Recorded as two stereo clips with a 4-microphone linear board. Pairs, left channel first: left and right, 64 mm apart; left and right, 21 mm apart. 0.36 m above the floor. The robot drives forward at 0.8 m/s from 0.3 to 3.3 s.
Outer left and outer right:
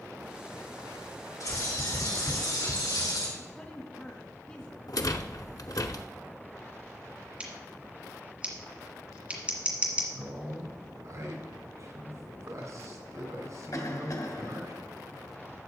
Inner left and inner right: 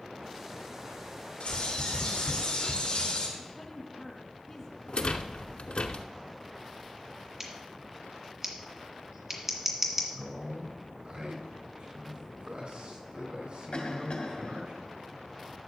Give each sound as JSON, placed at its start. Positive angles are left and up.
{"t": 1.4, "sound": "a bird", "side_deg": 65, "distance_m": 4.0}
{"t": 3.4, "sound": "a woman speaking", "side_deg": 20, "distance_m": 2.5}
{"t": 4.9, "sound": "a rattle", "side_deg": 70, "distance_m": 0.7}
{"t": 7.4, "sound": "scissors", "side_deg": -15, "distance_m": 1.9}
{"t": 10.1, "sound": "a man speaking", "side_deg": -50, "distance_m": 3.5}
{"t": 13.7, "sound": "a cough", "side_deg": 60, "distance_m": 1.9}